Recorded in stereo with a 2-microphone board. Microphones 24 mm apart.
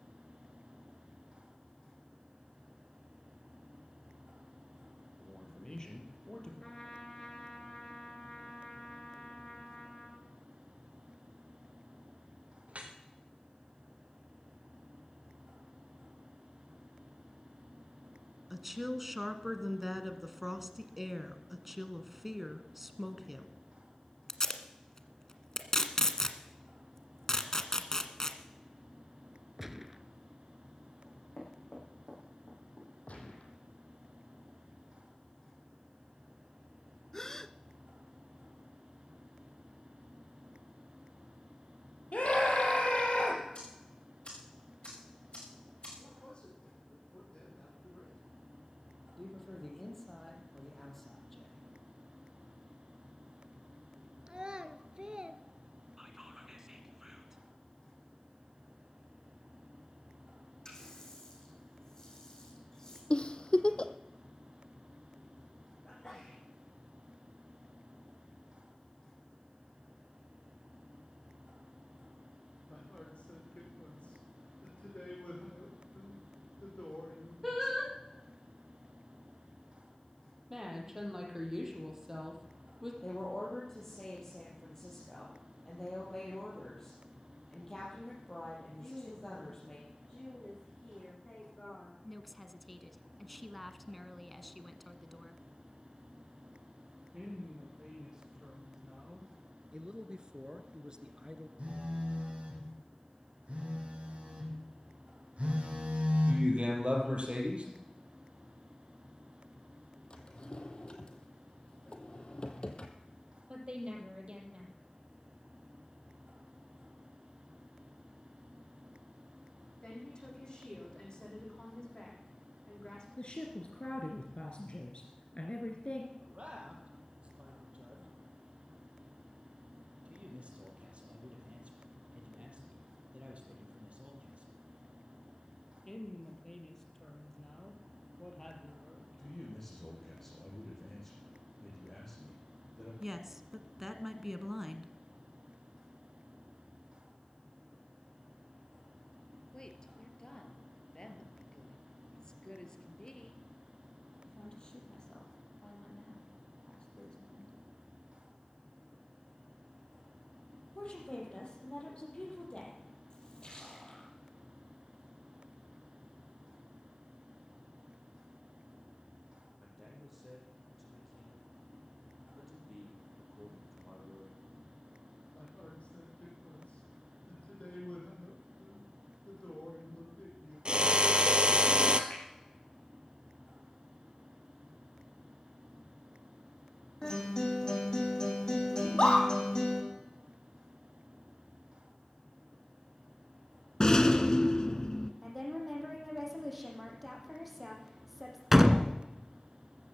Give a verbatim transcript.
More information or to A chill sharper than that of the frosty air, a chill of fear, smote him. Do you prefer the inside or the outside, Jay? I like this. My daughter is eating food. My heart said it once today when the, the door. Madge, unlike her usual self, with they were ordered to save San Francisco, and they obeyed orders. And Captain McBride and his two gunners made June is here, thank God. Noakes hesitated, and she laughed merrily as she went toward the door. In latest terms now, a little before he was the idle. Do you then love Mercedes? But they never again met. Then he took his shield and set it upon his back, and grasped. The ship was crowded with passengers, and everything. Raft? exclaimed the judge. To you, Missus Oldcastle, I would have answered, had you asked me, that I was speaking for Miss Oldcastle. In the plainest terms now, what have you heard? To you, Missus Oldcastle, I would have answered, had you asked me, that I... Yes, but that might be a blind. Wait, you're done. Then as good as can be. I found to shoot myself. Find my map. Fortune favored us, and that it was a beautiful day. When Daniel said to the king, let it be according to my word. My heart said it was today when I opened the door and looked at you. And then remembering the resolution marked out for herself, subs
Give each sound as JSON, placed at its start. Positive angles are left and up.
{"t": 5.2, "sound": "a man speaking", "side_deg": 30, "distance_m": 4.5}
{"t": 6.6, "sound": "a trumpet", "side_deg": 25, "distance_m": 2.5}
{"t": 12.7, "sound": "dripping", "side_deg": -90, "distance_m": 4.0}
{"t": 18.5, "sound": "a woman speaking", "side_deg": -10, "distance_m": 1.4}
{"t": 24.3, "sound": "tape being pulled", "side_deg": 25, "distance_m": 1.3}
{"t": 29.6, "sound": "a gunshot", "side_deg": -10, "distance_m": 0.8}
{"t": 31.1, "sound": "knocking", "side_deg": 30, "distance_m": 8.5}
{"t": 33.1, "sound": "a gunshot", "side_deg": 75, "distance_m": 3.0}
{"t": 37.1, "sound": "a gasp", "side_deg": 15, "distance_m": 0.5}
{"t": 42.1, "sound": "a scream", "side_deg": 70, "distance_m": 4.5}
{"t": 43.5, "sound": "ticking", "side_deg": 55, "distance_m": 8.5}
{"t": 46.0, "sound": "a man speaking", "side_deg": 45, "distance_m": 6.5}
{"t": 49.2, "sound": "a man speaking", "side_deg": 5, "distance_m": 4.0}
{"t": 54.3, "sound": "a child speaking", "side_deg": -45, "distance_m": 1.2}
{"t": 56.0, "sound": "whispering", "side_deg": -25, "distance_m": 1.7}
{"t": 60.6, "sound": "a running tap", "side_deg": 30, "distance_m": 5.0}
{"t": 63.1, "sound": "a giggle", "side_deg": 45, "distance_m": 1.0}
{"t": 65.8, "sound": "a sneeze", "side_deg": 25, "distance_m": 8.0}
{"t": 72.7, "sound": "a man speaking", "side_deg": 75, "distance_m": 8.0}
{"t": 77.4, "sound": "singing", "side_deg": -5, "distance_m": 8.0}
{"t": 80.5, "sound": "a woman speaking", "side_deg": -15, "distance_m": 4.5}
{"t": 83.0, "sound": "a woman speaking", "side_deg": 25, "distance_m": 4.0}
{"t": 88.8, "sound": "a woman speaking", "side_deg": 40, "distance_m": 9.5}
{"t": 92.0, "sound": "a woman speaking", "side_deg": 0, "distance_m": 1.1}
{"t": 97.1, "sound": "a woman speaking", "side_deg": -30, "distance_m": 6.5}
{"t": 99.7, "sound": "a man speaking", "side_deg": -40, "distance_m": 1.5}
{"t": 101.6, "sound": "a phone buzzing", "side_deg": -65, "distance_m": 4.5}
{"t": 106.3, "sound": "a man speaking", "side_deg": -60, "distance_m": 4.5}
{"t": 110.1, "sound": "a drawer", "side_deg": 45, "distance_m": 1.7}
{"t": 113.5, "sound": "a woman speaking", "side_deg": -55, "distance_m": 4.0}
{"t": 119.8, "sound": "a woman speaking", "side_deg": 45, "distance_m": 8.0}
{"t": 123.2, "sound": "a woman speaking", "side_deg": 50, "distance_m": 2.5}
{"t": 126.2, "sound": "a man speaking", "side_deg": -65, "distance_m": 5.5}
{"t": 130.1, "sound": "a man speaking", "side_deg": -65, "distance_m": 4.5}
{"t": 135.8, "sound": "a woman speaking", "side_deg": 15, "distance_m": 3.5}
{"t": 139.2, "sound": "a man speaking", "side_deg": 25, "distance_m": 4.5}
{"t": 143.0, "sound": "a woman speaking", "side_deg": -15, "distance_m": 1.2}
{"t": 149.5, "sound": "a woman speaking", "side_deg": 35, "distance_m": 3.0}
{"t": 154.2, "sound": "a woman speaking", "side_deg": 45, "distance_m": 5.0}
{"t": 160.8, "sound": "a woman speaking", "side_deg": 55, "distance_m": 5.0}
{"t": 163.1, "sound": "a splash", "side_deg": 40, "distance_m": 4.5}
{"t": 169.6, "sound": "a man speaking", "side_deg": 0, "distance_m": 5.0}
{"t": 175.3, "sound": "a man speaking", "side_deg": 65, "distance_m": 6.5}
{"t": 180.7, "sound": "a drill", "side_deg": -50, "distance_m": 1.2}
{"t": 182.1, "sound": "a finger snap", "side_deg": 45, "distance_m": 7.5}
{"t": 187.0, "sound": "a guitar", "side_deg": 35, "distance_m": 7.0}
{"t": 188.8, "sound": "a scream", "side_deg": 50, "distance_m": 4.5}
{"t": 193.8, "sound": "a rattle", "side_deg": 30, "distance_m": 1.0}
{"t": 195.2, "sound": "a woman speaking", "side_deg": 0, "distance_m": 5.0}
{"t": 198.5, "sound": "a door slam", "side_deg": -15, "distance_m": 1.3}